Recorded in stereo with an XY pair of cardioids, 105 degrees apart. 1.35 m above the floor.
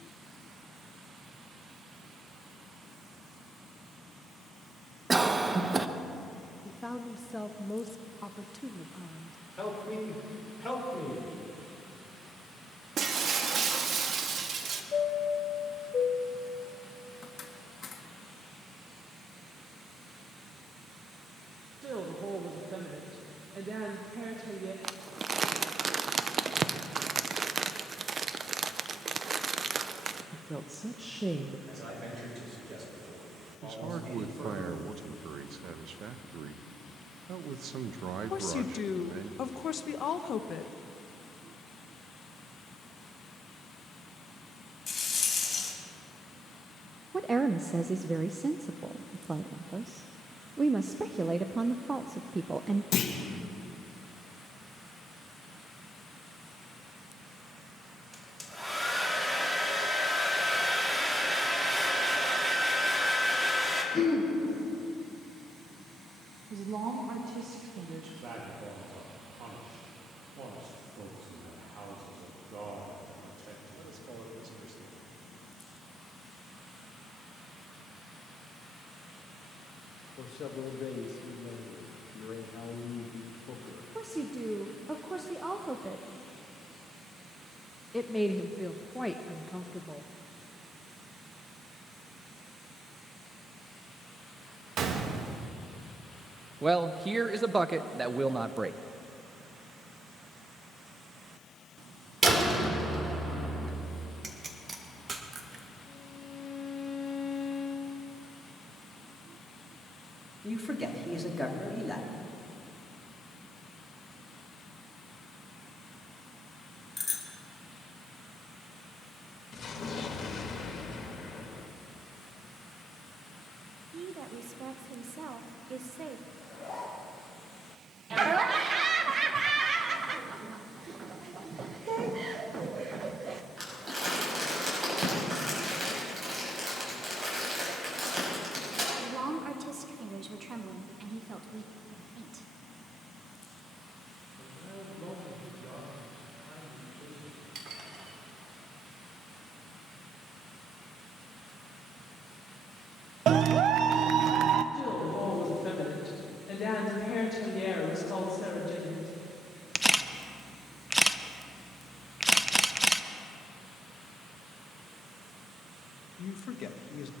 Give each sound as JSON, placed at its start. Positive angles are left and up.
{"t": 5.1, "sound": "a cough", "azimuth_deg": -30, "distance_m": 1.1}
{"t": 6.7, "sound": "a woman speaking", "azimuth_deg": 5, "distance_m": 0.8}
{"t": 9.6, "sound": "a man speaking", "azimuth_deg": 0, "distance_m": 5.0}
{"t": 13.0, "sound": "breaking glass", "azimuth_deg": -60, "distance_m": 1.4}
{"t": 14.9, "sound": "a chime", "azimuth_deg": 40, "distance_m": 1.9}
{"t": 21.8, "sound": "a woman speaking", "azimuth_deg": -45, "distance_m": 1.7}
{"t": 24.8, "sound": "crumpling", "azimuth_deg": -45, "distance_m": 0.7}
{"t": 30.3, "sound": "a woman speaking", "azimuth_deg": -15, "distance_m": 0.9}
{"t": 31.7, "sound": "a man speaking", "azimuth_deg": -45, "distance_m": 6.5}
{"t": 33.6, "sound": "a man speaking", "azimuth_deg": -65, "distance_m": 1.0}
{"t": 38.3, "sound": "a woman speaking", "azimuth_deg": 55, "distance_m": 0.9}
{"t": 44.9, "sound": "a rattle", "azimuth_deg": 30, "distance_m": 4.5}
{"t": 47.1, "sound": "a woman speaking", "azimuth_deg": -25, "distance_m": 0.6}
{"t": 52.9, "sound": "a clunk", "azimuth_deg": 45, "distance_m": 1.9}
{"t": 58.1, "sound": "a hair dryer", "azimuth_deg": -10, "distance_m": 2.0}
{"t": 63.9, "sound": "throat clearing", "azimuth_deg": 10, "distance_m": 6.5}
{"t": 66.5, "sound": "a woman speaking", "azimuth_deg": -70, "distance_m": 1.4}
{"t": 68.2, "sound": "a man speaking", "azimuth_deg": -70, "distance_m": 1.9}
{"t": 73.8, "sound": "a man speaking", "azimuth_deg": -55, "distance_m": 2.5}
{"t": 80.2, "sound": "a man speaking", "azimuth_deg": 60, "distance_m": 1.8}
{"t": 84.0, "sound": "a woman speaking", "azimuth_deg": -20, "distance_m": 1.0}
{"t": 87.9, "sound": "a woman speaking", "azimuth_deg": 0, "distance_m": 0.8}
{"t": 94.8, "sound": "a gunshot", "azimuth_deg": -65, "distance_m": 1.4}
{"t": 96.6, "sound": "a man speaking", "azimuth_deg": -25, "distance_m": 0.6}
{"t": 102.2, "sound": "a door slam", "azimuth_deg": -35, "distance_m": 3.5}
{"t": 104.2, "sound": "a pop", "azimuth_deg": -40, "distance_m": 1.8}
{"t": 105.9, "sound": "a violin", "azimuth_deg": 30, "distance_m": 1.1}
{"t": 110.4, "sound": "a man speaking", "azimuth_deg": 0, "distance_m": 2.5}
{"t": 117.0, "sound": "a bicycle bell", "azimuth_deg": 10, "distance_m": 3.0}
{"t": 119.5, "sound": "an explosion", "azimuth_deg": 45, "distance_m": 2.5}
{"t": 123.9, "sound": "a woman speaking", "azimuth_deg": -50, "distance_m": 1.1}
{"t": 126.4, "sound": "a zipper", "azimuth_deg": 0, "distance_m": 6.0}
{"t": 128.1, "sound": "laughter", "azimuth_deg": -45, "distance_m": 1.2}
{"t": 133.6, "sound": "crumpling", "azimuth_deg": -30, "distance_m": 7.5}
{"t": 139.0, "sound": "a woman speaking", "azimuth_deg": -40, "distance_m": 1.2}
{"t": 144.4, "sound": "a man speaking", "azimuth_deg": -45, "distance_m": 4.0}
{"t": 147.6, "sound": "dishes clattering", "azimuth_deg": -70, "distance_m": 3.0}
{"t": 153.3, "sound": "a clap", "azimuth_deg": -70, "distance_m": 0.7}
{"t": 154.7, "sound": "a woman speaking", "azimuth_deg": 35, "distance_m": 3.0}
{"t": 159.8, "sound": "a camera shutter", "azimuth_deg": -10, "distance_m": 0.7}
{"t": 166.2, "sound": "a man speaking", "azimuth_deg": 60, "distance_m": 1.3}